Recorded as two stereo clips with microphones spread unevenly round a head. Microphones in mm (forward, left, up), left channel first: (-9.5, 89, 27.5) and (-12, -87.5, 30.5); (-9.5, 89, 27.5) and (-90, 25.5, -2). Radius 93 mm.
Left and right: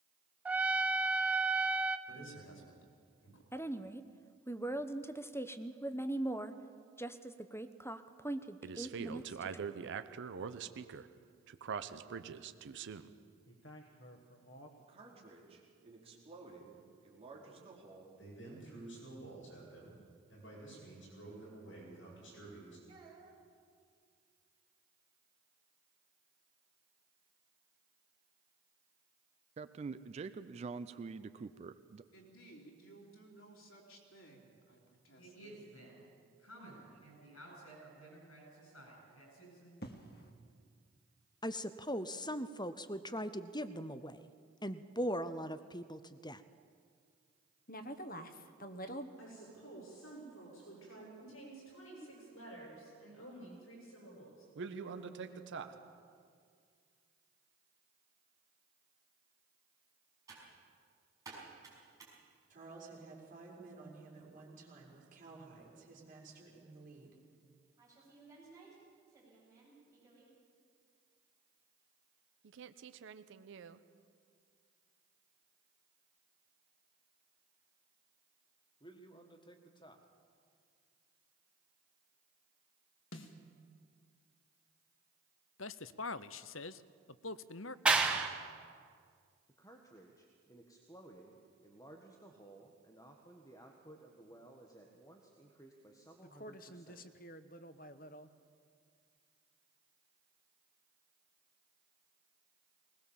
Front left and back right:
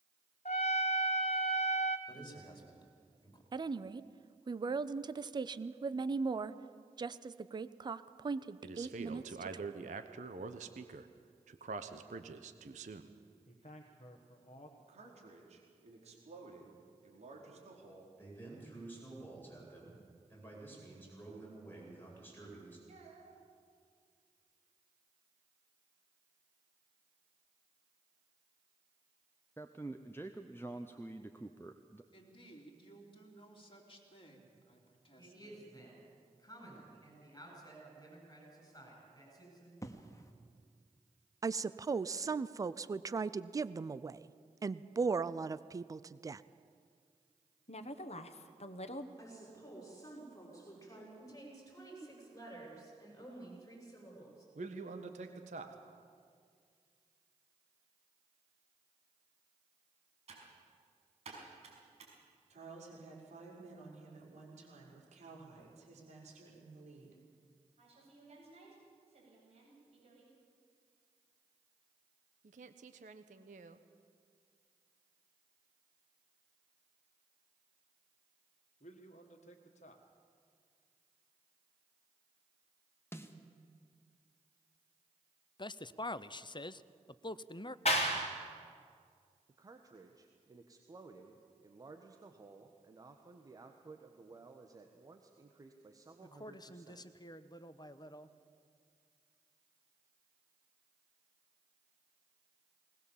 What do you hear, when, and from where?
0.5 s a trumpet: 10° right, 0.6 m
2.1 s a man speaking: 85° left, 5.5 m
3.5 s a woman speaking: 165° left, 0.8 m
8.6 s a man speaking: 115° right, 0.9 m
13.5 s a man speaking: 60° left, 1.4 m
14.8 s a man speaking: 150° right, 4 m
18.2 s a man speaking: 105° left, 9 m
22.9 s a child speaking: 155° right, 6 m
29.6 s a man speaking: 35° right, 0.5 m
32.1 s a woman speaking: 70° left, 3 m
35.2 s a man speaking: 90° left, 9.5 m
39.8 s an explosion: 70° left, 1.4 m
41.4 s a woman speaking: 155° left, 0.6 m
47.7 s a woman speaking: 45° left, 1.1 m
49.2 s a woman speaking: 90° left, 5.5 m
51.2 s a woman speaking: 95° left, 8.5 m
54.5 s a man speaking: 110° right, 1.5 m
60.3 s typing on a keyboard: 160° right, 5.5 m
62.5 s a woman speaking: 135° right, 5.5 m
67.8 s a woman speaking: 165° right, 9.5 m
72.4 s a woman speaking: 110° right, 1.0 m
78.8 s a man speaking: 25° left, 1.7 m
83.1 s a snare drum: 90° left, 1.4 m
85.6 s a man speaking: 70° left, 0.6 m
87.8 s a clap: 5° right, 1.2 m
89.5 s a man speaking: 160° left, 1.4 m
96.2 s a man speaking: 55° left, 0.8 m